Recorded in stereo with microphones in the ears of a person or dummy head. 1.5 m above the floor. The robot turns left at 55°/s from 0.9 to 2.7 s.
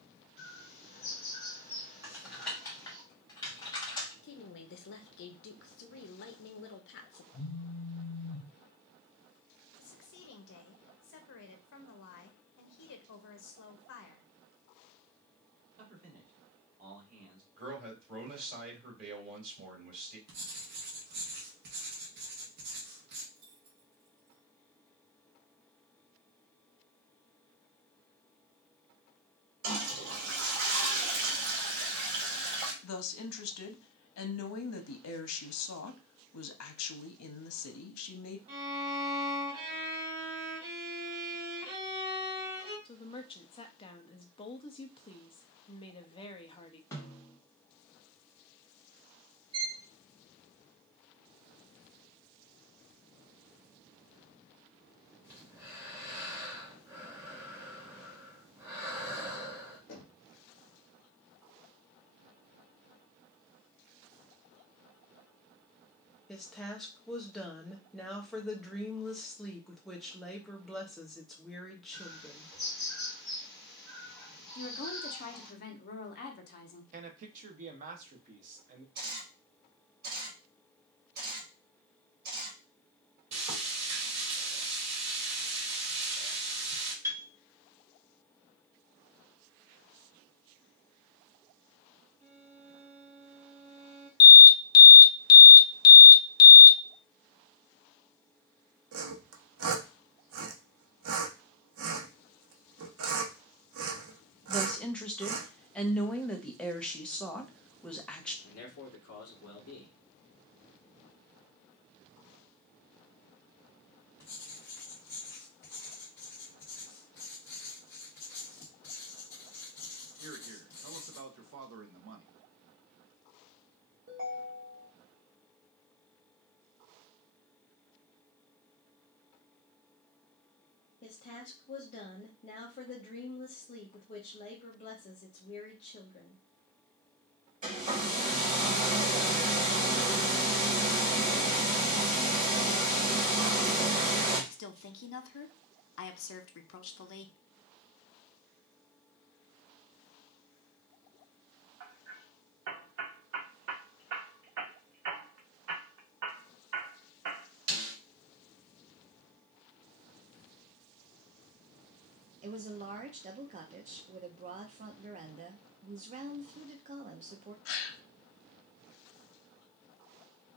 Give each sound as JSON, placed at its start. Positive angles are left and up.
{"t": 0.4, "sound": "a bird", "azimuth_deg": 55, "distance_m": 1.4}
{"t": 2.0, "sound": "typing on a keyboard", "side_deg": -15, "distance_m": 1.1}
{"t": 4.2, "sound": "a woman speaking", "side_deg": 60, "distance_m": 0.6}
{"t": 7.3, "sound": "a phone buzzing", "side_deg": 65, "distance_m": 1.1}
{"t": 9.8, "sound": "a woman speaking", "side_deg": 70, "distance_m": 0.9}
{"t": 15.8, "sound": "a man speaking", "side_deg": -45, "distance_m": 1.8}
{"t": 17.6, "sound": "a man speaking", "side_deg": -45, "distance_m": 2.0}
{"t": 20.3, "sound": "writing", "side_deg": -50, "distance_m": 1.2}
{"t": 23.4, "sound": "keys jangling", "side_deg": -70, "distance_m": 2.0}
{"t": 29.6, "sound": "a toilet flushing", "side_deg": -65, "distance_m": 2.5}
{"t": 32.8, "sound": "a woman speaking", "side_deg": 90, "distance_m": 0.9}
{"t": 38.5, "sound": "a violin", "side_deg": -25, "distance_m": 2.0}
{"t": 42.9, "sound": "a woman speaking", "side_deg": 25, "distance_m": 0.6}
{"t": 46.9, "sound": "a snare drum", "side_deg": 20, "distance_m": 1.4}
{"t": 49.5, "sound": "a violin", "side_deg": -25, "distance_m": 0.5}
{"t": 55.2, "sound": "breathing", "side_deg": -10, "distance_m": 1.5}
{"t": 59.9, "sound": "knocking", "side_deg": 50, "distance_m": 1.1}
{"t": 66.3, "sound": "a woman speaking", "side_deg": 0, "distance_m": 1.0}
{"t": 71.9, "sound": "a bird", "side_deg": 5, "distance_m": 1.7}
{"t": 74.5, "sound": "a woman speaking", "side_deg": 50, "distance_m": 1.0}
{"t": 76.9, "sound": "a man speaking", "side_deg": -40, "distance_m": 0.8}
{"t": 79.0, "sound": "a camera shutter", "side_deg": -50, "distance_m": 1.8}
{"t": 83.3, "sound": "frying", "side_deg": -35, "distance_m": 2.0}
{"t": 87.0, "sound": "a piano", "side_deg": -15, "distance_m": 0.9}
{"t": 92.2, "sound": "a violin", "side_deg": -30, "distance_m": 1.4}
{"t": 94.2, "sound": "an alarm", "side_deg": 45, "distance_m": 0.8}
{"t": 98.9, "sound": "sawing", "side_deg": -75, "distance_m": 1.0}
{"t": 104.5, "sound": "a woman speaking", "side_deg": 5, "distance_m": 0.8}
{"t": 108.4, "sound": "a man speaking", "side_deg": 65, "distance_m": 1.6}
{"t": 114.2, "sound": "writing", "side_deg": 15, "distance_m": 1.4}
{"t": 120.2, "sound": "a man speaking", "side_deg": -70, "distance_m": 0.8}
{"t": 124.1, "sound": "a ringtone", "side_deg": -45, "distance_m": 1.4}
{"t": 131.0, "sound": "a woman speaking", "side_deg": 40, "distance_m": 0.7}
{"t": 137.6, "sound": "a hair dryer", "side_deg": -35, "distance_m": 1.3}
{"t": 144.5, "sound": "a woman speaking", "side_deg": 65, "distance_m": 0.5}
{"t": 151.8, "sound": "hammering", "side_deg": -75, "distance_m": 1.1}
{"t": 157.7, "sound": "a snare drum", "side_deg": -55, "distance_m": 2.5}
{"t": 162.4, "sound": "a woman speaking", "side_deg": -35, "distance_m": 0.5}
{"t": 167.7, "sound": "a gasp", "side_deg": 70, "distance_m": 0.6}